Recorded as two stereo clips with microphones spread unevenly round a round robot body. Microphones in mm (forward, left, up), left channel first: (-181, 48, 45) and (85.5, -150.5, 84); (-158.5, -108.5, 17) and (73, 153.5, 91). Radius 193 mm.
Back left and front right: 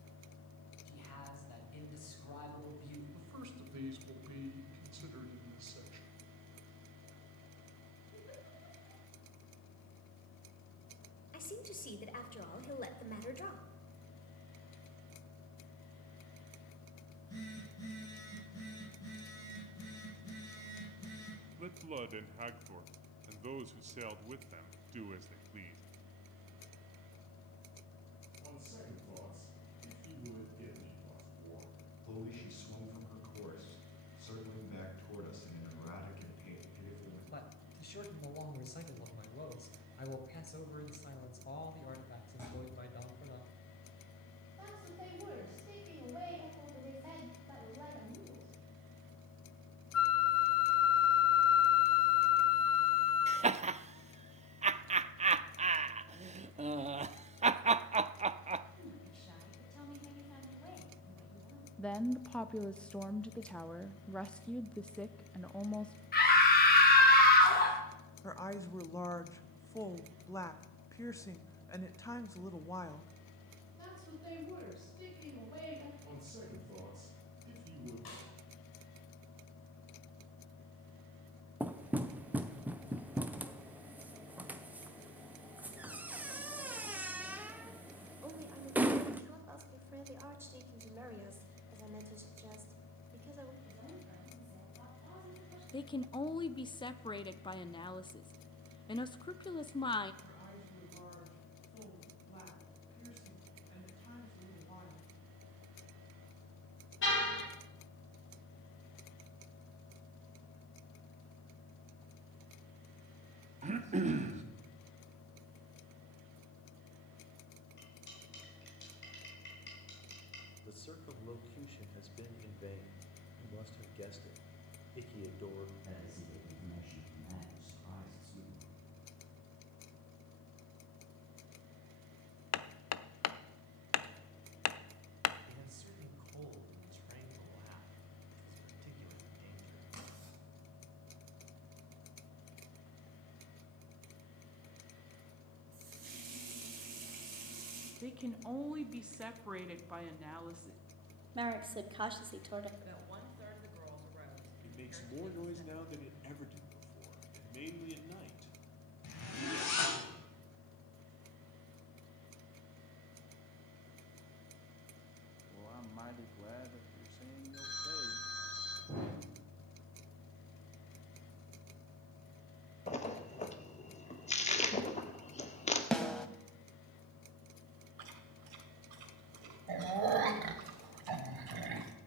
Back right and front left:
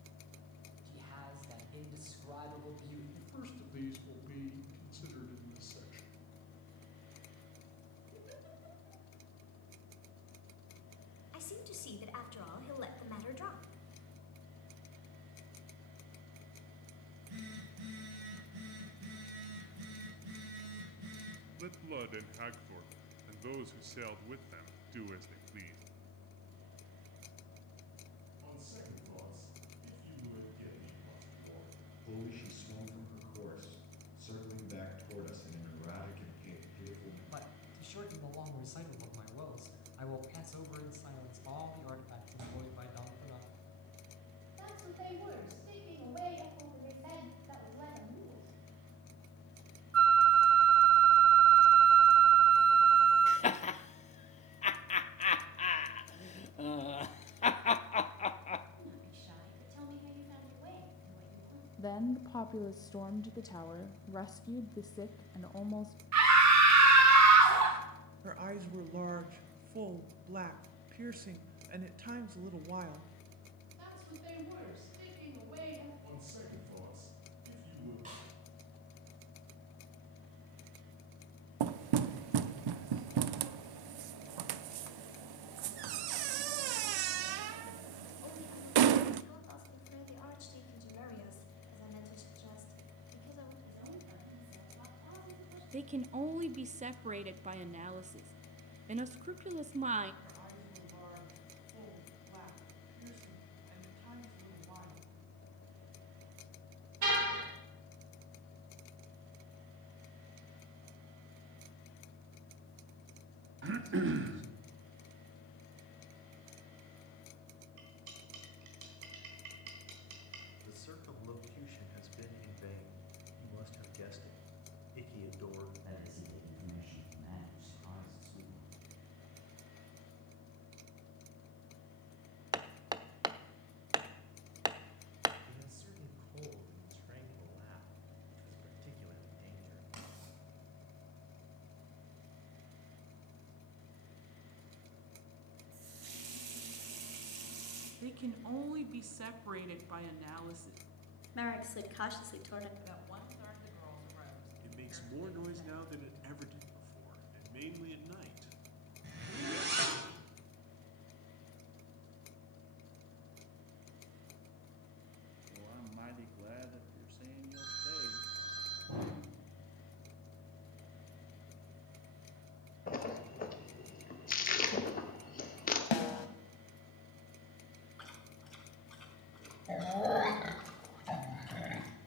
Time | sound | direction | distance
0.8 | a man speaking | 130° left | 4 m
3.1 | a man speaking | 70° right | 2.5 m
8.1 | a giggle | 165° left | 4.5 m
11.3 | a woman speaking | 155° right | 2.5 m
17.0 | a phone buzzing | 65° left | 6.5 m
21.6 | a man speaking | 10° left | 0.6 m
28.4 | a man speaking | 60° left | 7.5 m
32.0 | a man speaking | 165° left | 5.5 m
37.3 | a man speaking | 160° right | 3 m
42.4 | a thud | 60° left | 7.5 m
44.6 | a woman speaking | 50° left | 4 m
49.9 | a flute | 105° left | 0.6 m
53.3 | laughter | 105° right | 0.7 m
58.8 | a woman speaking | 55° left | 4 m
61.8 | a woman speaking | 150° right | 0.7 m
66.1 | a scream | 90° left | 2.5 m
68.2 | a woman speaking | 105° left | 1.0 m
73.8 | a woman speaking | 65° left | 6 m
76.0 | a man speaking | 45° left | 8 m
78.0 | a snare drum | 115° left | 6.5 m
81.6 | knocking | 55° left | 0.7 m
88.2 | a woman speaking | 120° right | 3 m
93.6 | a woman speaking | 55° left | 9.5 m
95.7 | a woman speaking | 120° left | 0.8 m
100.2 | a woman speaking | 70° left | 4.5 m
107.0 | a car horn | 85° left | 6 m
113.6 | throat clearing | 20° left | 1.2 m
117.8 | cutlery clinking | 85° left | 4 m
120.7 | a man speaking | 150° right | 2.5 m
125.8 | a man speaking | 65° left | 4 m
132.5 | hammering | 135° left | 0.7 m
135.5 | a man speaking | 10° right | 2.5 m
139.9 | writing | 30° left | 7 m
145.7 | a running tap | 30° left | 3 m
148.0 | a woman speaking | 60° left | 1.3 m
151.3 | a woman speaking | 115° right | 1.9 m
152.8 | a woman speaking | 95° right | 3.5 m
154.6 | a man speaking | 90° left | 1.5 m
159.0 | a zipper | 110° left | 3 m
165.5 | a man speaking | 105° left | 1.4 m
167.5 | a phone ringing | 85° left | 5.5 m
168.9 | a thud | 60° left | 6.5 m
172.9 | a splash | 165° right | 1.7 m
175.9 | a snare drum | 130° right | 1.6 m
178.0 | chewing | 45° right | 2.0 m